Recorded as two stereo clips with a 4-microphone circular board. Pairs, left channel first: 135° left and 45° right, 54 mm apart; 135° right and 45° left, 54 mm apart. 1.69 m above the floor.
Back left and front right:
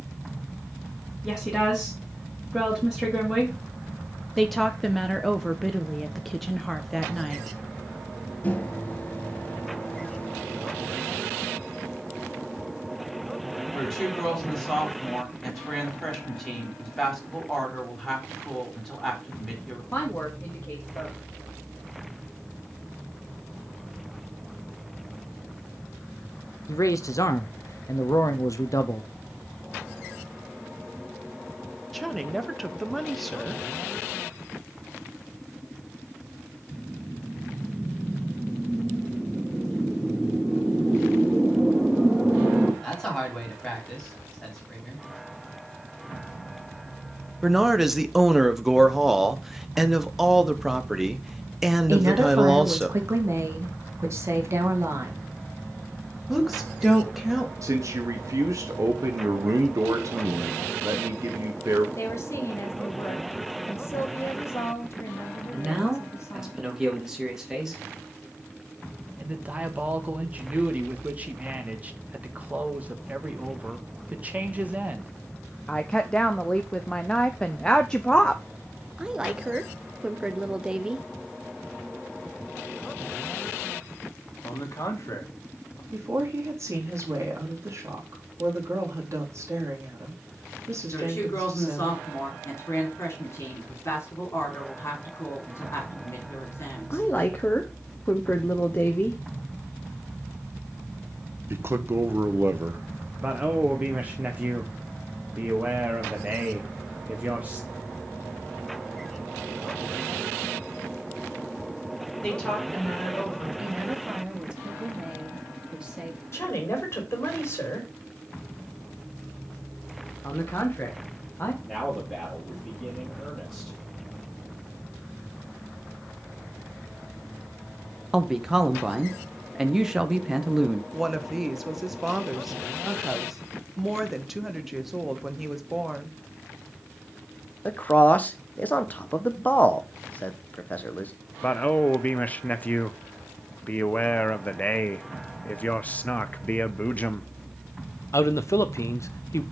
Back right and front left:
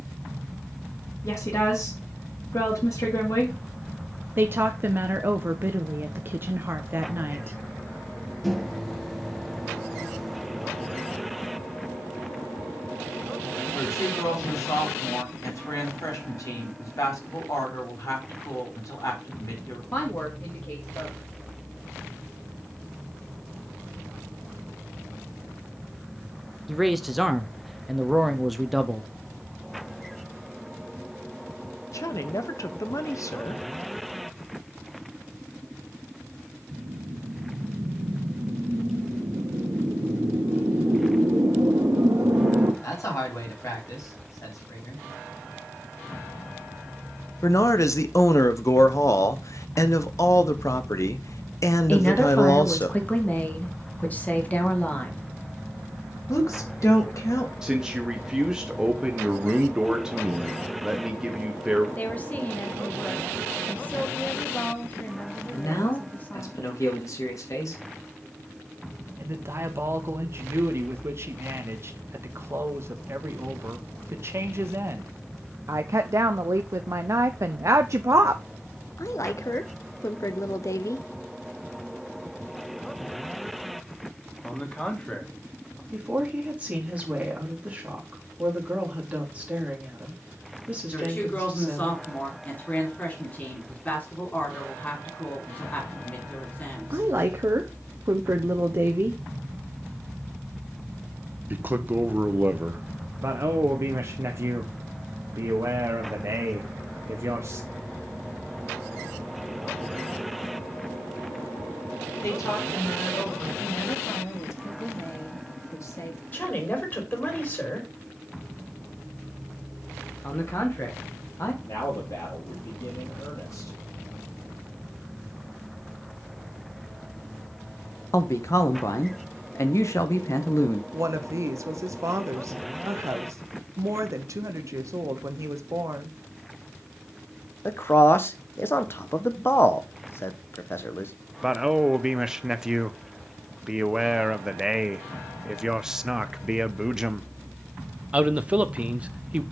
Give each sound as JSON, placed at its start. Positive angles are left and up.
{"t": 1.2, "sound": "a woman speaking", "azimuth_deg": -135, "distance_m": 3.5}
{"t": 4.4, "sound": "a woman speaking", "azimuth_deg": 55, "distance_m": 0.7}
{"t": 8.4, "sound": "a microwave", "azimuth_deg": 135, "distance_m": 0.8}
{"t": 13.7, "sound": "a woman speaking", "azimuth_deg": -145, "distance_m": 4.5}
{"t": 19.9, "sound": "a woman speaking", "azimuth_deg": -170, "distance_m": 2.0}
{"t": 26.7, "sound": "a man speaking", "azimuth_deg": 130, "distance_m": 0.7}
{"t": 31.9, "sound": "a woman speaking", "azimuth_deg": -135, "distance_m": 1.0}
{"t": 36.7, "sound": "a whoosh", "azimuth_deg": 35, "distance_m": 1.9}
{"t": 42.8, "sound": "a man speaking", "azimuth_deg": -150, "distance_m": 4.5}
{"t": 47.4, "sound": "a man speaking", "azimuth_deg": -130, "distance_m": 0.9}
{"t": 51.9, "sound": "a woman speaking", "azimuth_deg": -75, "distance_m": 1.9}
{"t": 56.3, "sound": "a woman speaking", "azimuth_deg": -130, "distance_m": 2.5}
{"t": 57.6, "sound": "a man speaking", "azimuth_deg": -35, "distance_m": 1.0}
{"t": 62.0, "sound": "a woman speaking", "azimuth_deg": 165, "distance_m": 1.8}
{"t": 65.5, "sound": "a man speaking", "azimuth_deg": -125, "distance_m": 2.5}
{"t": 69.2, "sound": "a man speaking", "azimuth_deg": 15, "distance_m": 1.3}
{"t": 75.7, "sound": "a woman speaking", "azimuth_deg": 65, "distance_m": 0.5}
{"t": 79.0, "sound": "a woman speaking", "azimuth_deg": -120, "distance_m": 0.8}
{"t": 84.4, "sound": "a man speaking", "azimuth_deg": 155, "distance_m": 2.0}
{"t": 85.9, "sound": "a woman speaking", "azimuth_deg": -20, "distance_m": 3.0}
{"t": 90.9, "sound": "a woman speaking", "azimuth_deg": 165, "distance_m": 3.5}
{"t": 96.9, "sound": "a woman speaking", "azimuth_deg": 80, "distance_m": 0.8}
{"t": 101.5, "sound": "a man speaking", "azimuth_deg": -5, "distance_m": 1.0}
{"t": 103.2, "sound": "a man speaking", "azimuth_deg": 15, "distance_m": 0.9}
{"t": 112.2, "sound": "a woman speaking", "azimuth_deg": -150, "distance_m": 4.0}
{"t": 113.6, "sound": "a woman speaking", "azimuth_deg": -115, "distance_m": 2.5}
{"t": 116.3, "sound": "a woman speaking", "azimuth_deg": 175, "distance_m": 4.0}
{"t": 120.2, "sound": "a man speaking", "azimuth_deg": -175, "distance_m": 1.5}
{"t": 121.6, "sound": "a man speaking", "azimuth_deg": -140, "distance_m": 3.5}
{"t": 128.1, "sound": "a man speaking", "azimuth_deg": -125, "distance_m": 1.2}
{"t": 130.9, "sound": "a woman speaking", "azimuth_deg": 40, "distance_m": 1.2}
{"t": 137.7, "sound": "a man speaking", "azimuth_deg": -170, "distance_m": 0.9}
{"t": 141.4, "sound": "a man speaking", "azimuth_deg": 115, "distance_m": 0.6}
{"t": 148.1, "sound": "a man speaking", "azimuth_deg": 110, "distance_m": 0.6}